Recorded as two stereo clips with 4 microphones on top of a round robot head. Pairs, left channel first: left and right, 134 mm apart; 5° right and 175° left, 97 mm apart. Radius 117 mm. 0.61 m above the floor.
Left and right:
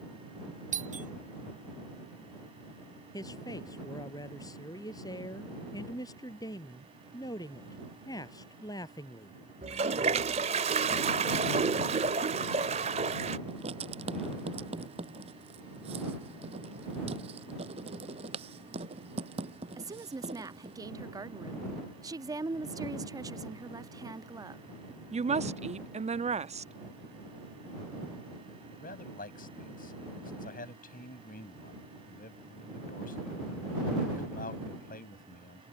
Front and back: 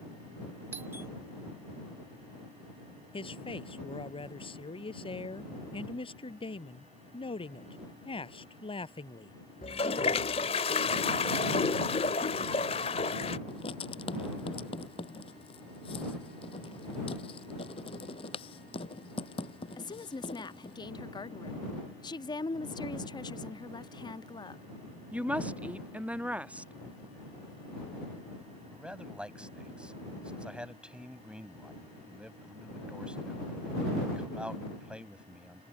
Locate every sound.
0.7 s a doorbell: 115° right
3.1 s a man speaking: 25° left
9.6 s a toilet flushing: 40° right
13.5 s writing: 40° right
19.8 s a woman speaking: 30° right
25.1 s a woman speaking: 110° right
28.7 s a man speaking: 95° left